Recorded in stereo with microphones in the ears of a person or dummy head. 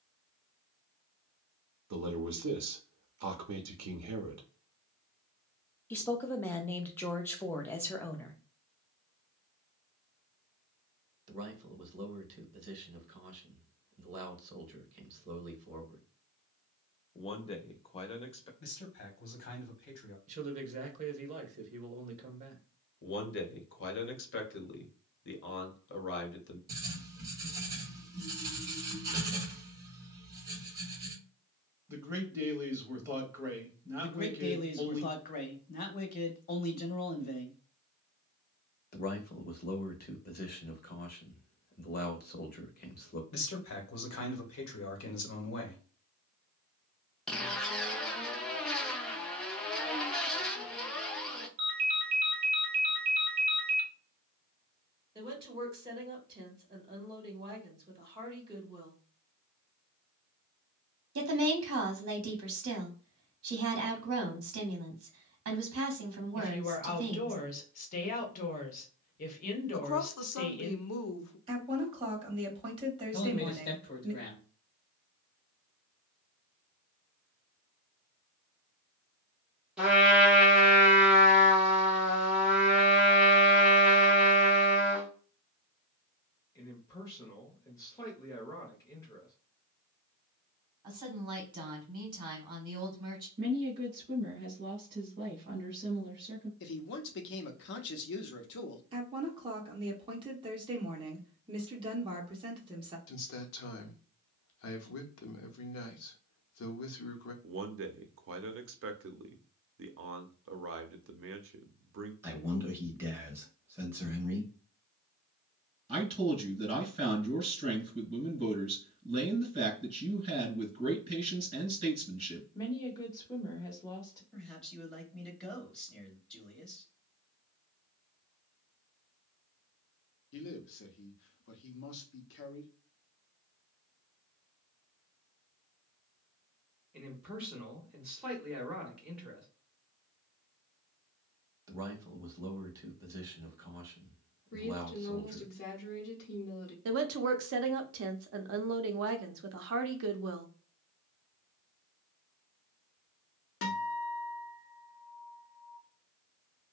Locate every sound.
1.9 s a man speaking: 80° right, 0.5 m
5.9 s a woman speaking: 15° left (ahead or behind), 0.6 m
11.3 s a man speaking: 35° right (ahead or behind), 1.0 m
17.1 s a man speaking: 30° left (ahead or behind), 0.6 m
18.6 s a man speaking: 60° left (ahead or behind), 1.1 m
20.3 s a man speaking: 35° right (ahead or behind), 0.9 m
23.0 s a man speaking: 60° left (ahead or behind), 0.8 m
26.7 s writing: 15° right (ahead or behind), 1.7 m
31.9 s a man speaking: 10° right (ahead or behind), 1.1 m
34.0 s a man speaking: 40° left (ahead or behind), 0.7 m
38.9 s a man speaking: 40° left (ahead or behind), 0.6 m
43.3 s a man speaking: 65° left (ahead or behind), 1.0 m
47.3 s a zipper: 5° left (ahead or behind), 0.6 m
51.6 s a ringtone: 40° right (ahead or behind), 1.0 m
55.1 s a woman speaking: 20° right (ahead or behind), 1.7 m
61.1 s a woman speaking: 70° right (ahead or behind), 0.8 m
66.3 s a woman speaking: 45° left (ahead or behind), 1.0 m
69.7 s a woman speaking: 80° left, 0.6 m
71.5 s a woman speaking: 25° right (ahead or behind), 1.3 m
73.1 s a man speaking: 35° left (ahead or behind), 1.2 m
79.8 s a trumpet: centre (ahead or behind), 1.1 m
86.5 s a man speaking: 20° left (ahead or behind), 0.7 m
90.8 s a woman speaking: 40° right (ahead or behind), 0.9 m
93.4 s a woman speaking: 40° right (ahead or behind), 1.2 m
96.6 s a man speaking: 60° left (ahead or behind), 0.6 m
98.9 s a woman speaking: 25° right (ahead or behind), 0.8 m
103.1 s a man speaking: 70° left (ahead or behind), 0.7 m
107.4 s a man speaking: 65° right (ahead or behind), 0.5 m
112.2 s a man speaking: 5° right (ahead or behind), 0.8 m
115.9 s a man speaking: 30° right (ahead or behind), 1.7 m
122.5 s a woman speaking: 25° left (ahead or behind), 1.0 m
124.3 s a man speaking: 10° left (ahead or behind), 1.3 m
130.3 s a man speaking: 65° left (ahead or behind), 0.7 m
136.9 s a man speaking: 5° right (ahead or behind), 1.4 m
141.7 s a man speaking: 15° right (ahead or behind), 1.0 m
144.5 s a woman speaking: 50° left (ahead or behind), 0.8 m
146.8 s a woman speaking: 60° right (ahead or behind), 0.5 m
153.6 s a guitar: 60° left (ahead or behind), 0.7 m